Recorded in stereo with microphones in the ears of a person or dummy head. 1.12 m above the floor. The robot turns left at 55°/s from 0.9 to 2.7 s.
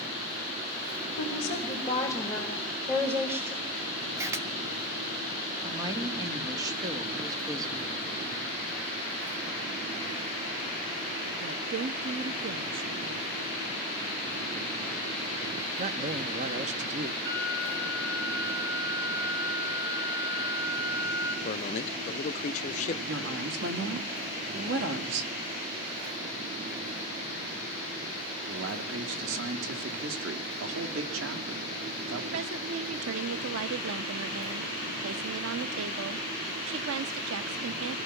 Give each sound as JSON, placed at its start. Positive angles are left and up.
{"t": 1.2, "sound": "a woman speaking", "azimuth_deg": 70, "distance_m": 4.0}
{"t": 4.2, "sound": "a camera shutter", "side_deg": -15, "distance_m": 1.5}
{"t": 5.6, "sound": "a woman speaking", "side_deg": -20, "distance_m": 2.5}
{"t": 11.4, "sound": "a woman speaking", "side_deg": -65, "distance_m": 1.0}
{"t": 15.8, "sound": "a man speaking", "side_deg": -40, "distance_m": 0.7}
{"t": 17.2, "sound": "a flute", "side_deg": -15, "distance_m": 7.0}
{"t": 21.4, "sound": "a man speaking", "side_deg": 45, "distance_m": 0.7}
{"t": 23.1, "sound": "a woman speaking", "side_deg": -65, "distance_m": 3.0}
{"t": 28.5, "sound": "a man speaking", "side_deg": -90, "distance_m": 1.9}
{"t": 32.3, "sound": "a woman speaking", "side_deg": -90, "distance_m": 0.9}